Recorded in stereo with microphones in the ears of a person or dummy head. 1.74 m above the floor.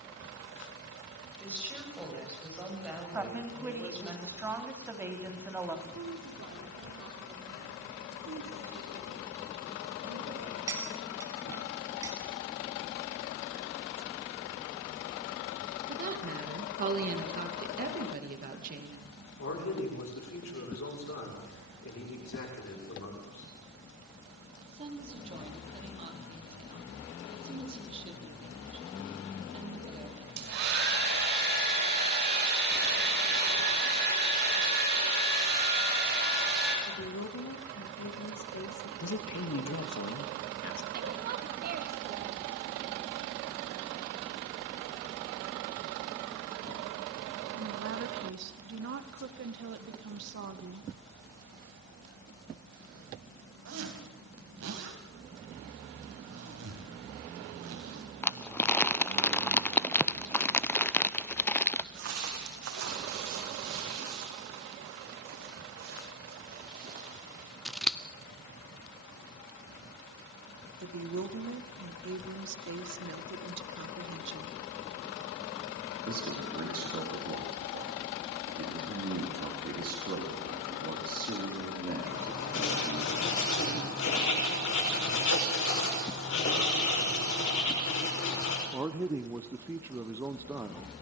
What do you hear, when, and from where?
1.4 s a woman speaking: centre (ahead or behind), 8.5 m
3.1 s a woman speaking: 10° right (ahead or behind), 3 m
5.9 s a woman speaking: 65° right (ahead or behind), 5 m
10.7 s cutlery clinking: 15° right (ahead or behind), 2.5 m
15.9 s a woman speaking: 40° right (ahead or behind), 2.5 m
19.4 s a man speaking: 70° left (ahead or behind), 7 m
24.7 s a woman speaking: 25° right (ahead or behind), 4.5 m
30.4 s a hair dryer: 50° right (ahead or behind), 6.5 m
36.9 s a woman speaking: 70° left (ahead or behind), 2.0 m
39.0 s a man speaking: 60° left (ahead or behind), 1.8 m
40.9 s a woman speaking: 45° right (ahead or behind), 1.9 m
47.5 s a woman speaking: 60° right (ahead or behind), 1.4 m
53.6 s a zipper: 70° right (ahead or behind), 3.5 m
58.2 s crumpling: 5° left (ahead or behind), 0.7 m
61.9 s footsteps: 65° right (ahead or behind), 5 m; by 67.5 s 35° right (ahead or behind), 5.5 m
67.7 s scissors: centre (ahead or behind), 0.5 m
70.8 s a woman speaking: 60° right (ahead or behind), 1.9 m
76.0 s a man speaking: 40° right (ahead or behind), 3.5 m
82.1 s writing: 65° left (ahead or behind), 5.5 m
88.7 s a man speaking: 10° right (ahead or behind), 0.8 m